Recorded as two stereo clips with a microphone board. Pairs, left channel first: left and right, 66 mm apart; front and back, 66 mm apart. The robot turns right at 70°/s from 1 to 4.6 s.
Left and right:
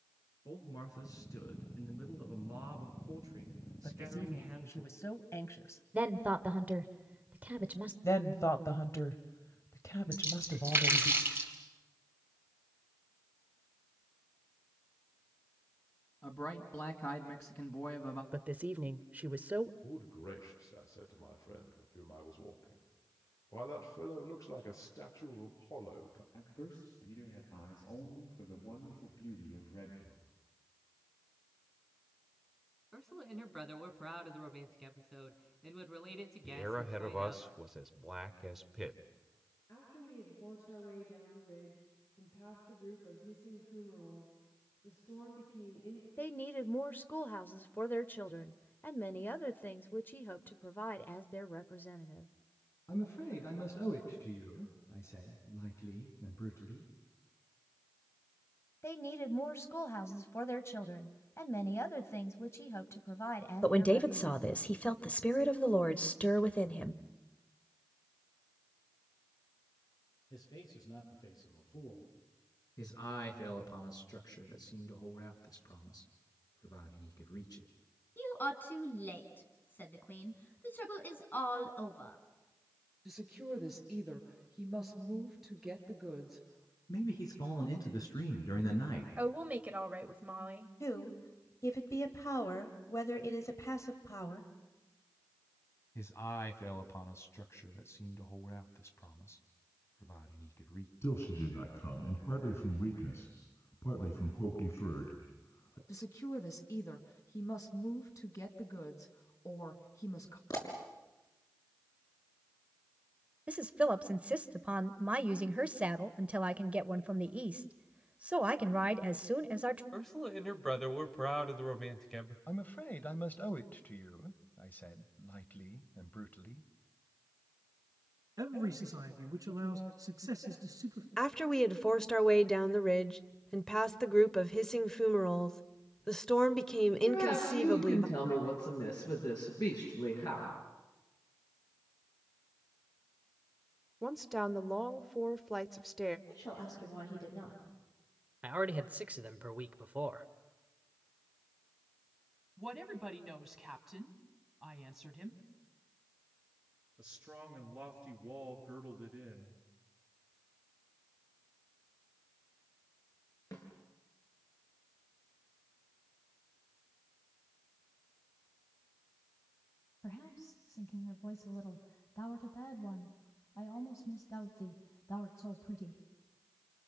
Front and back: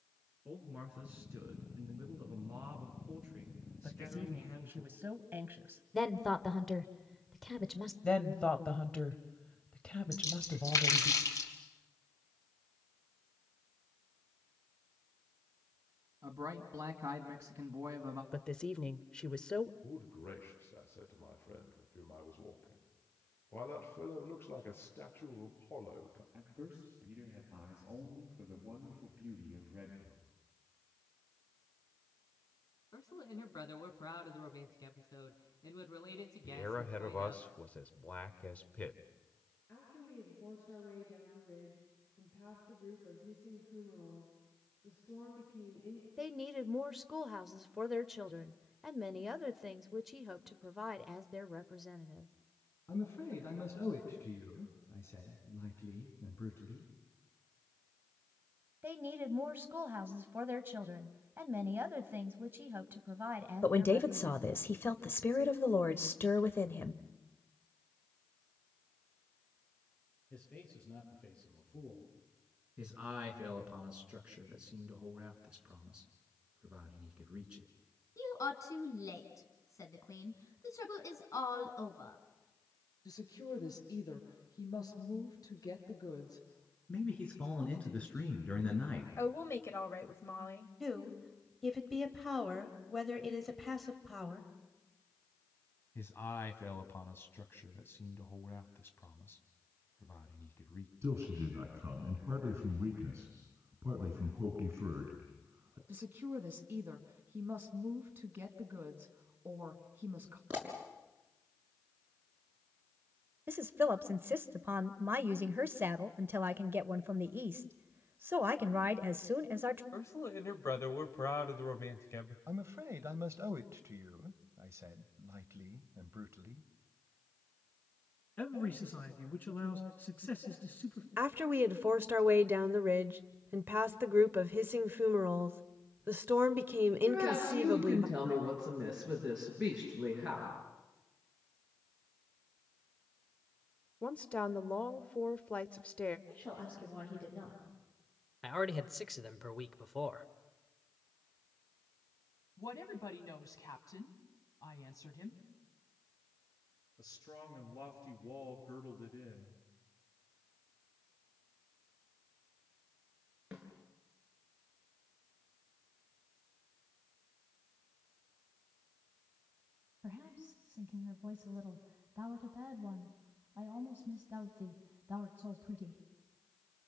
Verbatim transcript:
Old Martha stood in the middle of a mob of poultry, But this scattering evening he was handfuls. so anxious. Then thought the hunter, the cabbage must. Then thought the hunter, the cabbage must have already been. A bright, black-eyed Mexican boy of about. But this evening she was so. Good gracious, I said to my friend with whom I was walking. Why, that fellow looks like a statue of Apollo. At first Peter had eyes only for the wonderful beauty of Redcoat. Ursula and her brother were proud of the romantic episode and would relate it to The guests. air ahead of us out. was as black as pit. After we had forced our way down the ridge and past the group of hissing fumaroles, the storm became in. They needed more schoolhouses for their children and many other things which he hoped to provide as their representative. I'm afraid I must owe it to you, I said, lightly and brutally. They needed more schoolhouses for their children and many other things which he hoped to provide as. But when David saw this, he felt the Spirit of the Lord stir within him. His face was not the face of a fool. His eye fell upon a structure that seemed to hold out this promise, providing he could reach it. You are too late, said the Queen. The trouble is all over. To secure this, either he must move to get the goods. Maybe he's fallen into the stream during the night. Oh, we'll make it all right with Molly. Who, if it be a power, whether it is a passive power. His eye fell upon a structure that seemed to hold out this promise, providing he could reach. Still she did not come, and partly from weakness, partly from hope deferred. To secure this, either he must move to get the goods, or he must. Missus Phillips insists upon my using her saddle until I can get one from the east, so I can ride as soon as our. Ursula and her brother were proud of the romantic episode. I'm afraid I must owe it to you, I said, lightly and brutally. Every society which allows successes to super. After we had forced our way down the ridge and past the group of hissing fumaroles, the storm became inconceivably. You can tell me what's amiss with this beastly house. Once down the long four flights of stairs. I shall ask him why he did not. I already had six of them per week before. What everybody knows, Captain, I answered him. A strong and lofty wall girdled it in. Perhaps, sinking her voice a little, thou art a bad one. I almost misdoubt thee, thou art so pretty.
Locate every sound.
0.5 s a man speaking: 110° left, 5 m; by 4.8 s straight ahead, 5 m
3.8 s a woman speaking: 75° left, 1.8 m; by 5.8 s 125° left, 1.8 m
5.9 s a woman speaking: 90° right, 1.3 m
8.0 s a woman speaking: 70° left, 1.7 m
10.1 s a splash: 30° right, 5 m
16.2 s a man speaking: 130° left, 2.5 m
18.3 s a woman speaking: 60° right, 0.9 m
19.8 s a man speaking: 55° left, 5.5 m
26.3 s a man speaking: 110° left, 6.5 m
32.9 s a man speaking: 5° left, 3 m
36.4 s a man speaking: 10° right, 1.4 m
39.7 s a woman speaking: 50° left, 8.5 m
46.2 s a woman speaking: 95° left, 0.9 m
52.9 s a man speaking: 45° left, 4.5 m
58.8 s a woman speaking: 125° left, 1.9 m
63.6 s a woman speaking: 30° left, 1.2 m
70.3 s a man speaking: 75° left, 7.5 m
72.8 s a man speaking: 105° left, 5 m
78.2 s a woman speaking: 30° left, 3 m
83.0 s a woman speaking: 5° right, 5.5 m
86.9 s a man speaking: 70° left, 4 m
89.2 s a woman speaking: 30° right, 1.9 m
90.8 s a woman speaking: 90° left, 2 m
96.0 s a man speaking: 50° left, 2.5 m
101.0 s a man speaking: 130° left, 5 m
105.9 s a woman speaking: 120° left, 3 m
110.5 s a pop: 115° left, 6 m
113.5 s a woman speaking: 150° right, 1.1 m
119.9 s a man speaking: 5° left, 2 m
122.5 s a man speaking: 145° left, 1.3 m
128.4 s a man speaking: 65° right, 3.5 m
131.2 s a woman speaking: 165° left, 0.9 m
137.1 s a woman speaking: 105° left, 5.5 m
144.0 s a woman speaking: straight ahead, 0.9 m
146.3 s a woman speaking: 65° left, 10 m
148.4 s a man speaking: 90° right, 1.1 m
152.6 s a woman speaking: 5° right, 2.5 m
157.0 s a man speaking: 10° right, 5.5 m
163.5 s a snare drum: 105° left, 6 m
170.0 s a woman speaking: 120° left, 2.5 m